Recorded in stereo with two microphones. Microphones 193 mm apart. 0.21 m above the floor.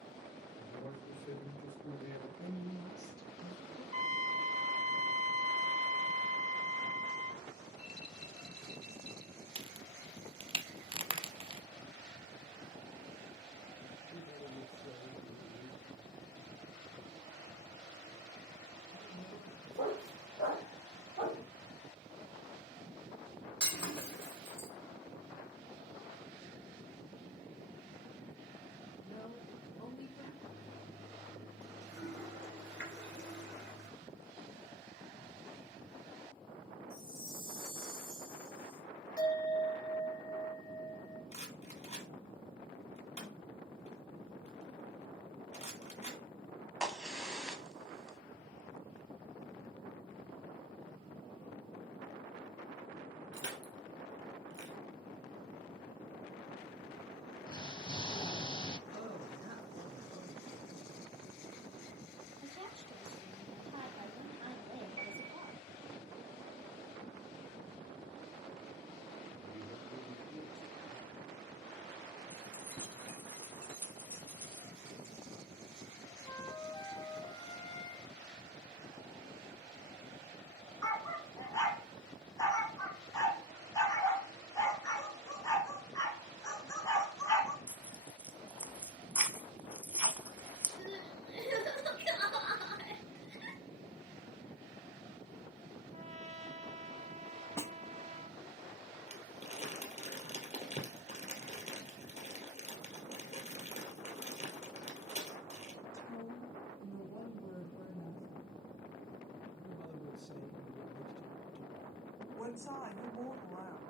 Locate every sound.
0.6 s a man speaking: 40° left (ahead or behind), 4 m; by 2.3 s 50° left (ahead or behind), 3 m
2.4 s a woman speaking: 20° right (ahead or behind), 2 m
3.9 s a trumpet: 35° right (ahead or behind), 0.8 m
7.7 s a rattle: 55° right (ahead or behind), 0.5 m
9.6 s a crack: 30° right (ahead or behind), 0.5 m
14.1 s a man speaking: 65° left (ahead or behind), 2.5 m
18.9 s a dog barking: 75° left (ahead or behind), 4 m
23.6 s breaking glass: 60° left (ahead or behind), 3.5 m
29.0 s a woman speaking: 25° left (ahead or behind), 1.1 m
30.4 s a toilet flushing: 70° left (ahead or behind), 2.5 m
36.9 s a chime: 25° left (ahead or behind), 1.7 m
39.2 s a bell: 45° left (ahead or behind), 3 m
41.3 s a rattle: 35° left (ahead or behind), 1.9 m
46.8 s a crack: centre (ahead or behind), 1.2 m
53.3 s crushing: 75° right (ahead or behind), 2.5 m
57.5 s an explosion: 25° left (ahead or behind), 0.5 m
58.9 s a man speaking: 25° right (ahead or behind), 4 m
62.4 s a woman speaking: 30° right (ahead or behind), 1.3 m
65.0 s a piano: 30° right (ahead or behind), 2.0 m
69.4 s a man speaking: 15° right (ahead or behind), 3 m
72.3 s keys jangling: 10° left (ahead or behind), 1.2 m
76.2 s a flute: 25° left (ahead or behind), 0.6 m
80.8 s a dog barking: 15° left (ahead or behind), 1.2 m
87.7 s tearing paper: 10° right (ahead or behind), 0.7 m
90.8 s crying: 55° right (ahead or behind), 2.5 m
95.9 s a trumpet: 35° right (ahead or behind), 0.6 m
97.6 s a snare drum: 15° left (ahead or behind), 0.6 m
99.1 s crumpling: 35° left (ahead or behind), 1.9 m
105.8 s a woman speaking: 15° left (ahead or behind), 2.5 m
109.6 s a man speaking: centre (ahead or behind), 1.5 m
112.4 s a woman speaking: 15° left (ahead or behind), 1.2 m